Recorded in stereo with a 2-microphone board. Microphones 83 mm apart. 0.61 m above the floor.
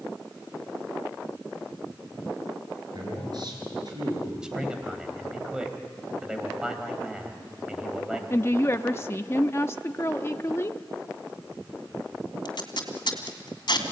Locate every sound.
2.9 s a man speaking: 55° right (ahead or behind), 8.5 m
4.4 s a man speaking: 10° right (ahead or behind), 3 m
8.3 s a woman speaking: 30° left (ahead or behind), 0.6 m
12.4 s tape being pulled: 65° left (ahead or behind), 2 m